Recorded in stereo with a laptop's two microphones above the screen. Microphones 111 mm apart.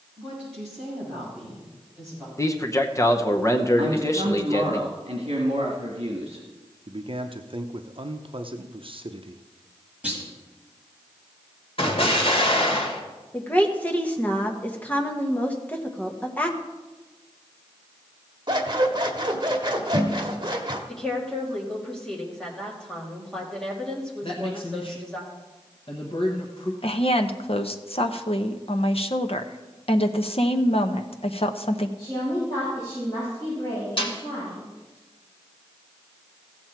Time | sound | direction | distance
0.2 | a woman speaking | 5° left (ahead or behind) | 7 m
2.4 | a man speaking | 25° left (ahead or behind) | 0.7 m
3.8 | a man speaking | 65° right (ahead or behind) | 1.7 m
6.9 | a man speaking | 50° right (ahead or behind) | 0.6 m
10.0 | a clunk | 15° right (ahead or behind) | 2.5 m
11.8 | an explosion | 55° left (ahead or behind) | 1.6 m
13.3 | a woman speaking | 15° left (ahead or behind) | 1.0 m
18.5 | scissors | 40° right (ahead or behind) | 1.0 m
20.9 | a woman speaking | 5° left (ahead or behind) | 2.0 m
24.2 | a man speaking | 55° left (ahead or behind) | 1.1 m
26.8 | a woman speaking | 60° left (ahead or behind) | 0.7 m
32.0 | a woman speaking | 30° left (ahead or behind) | 4 m
34.0 | a snare drum | 50° left (ahead or behind) | 1.7 m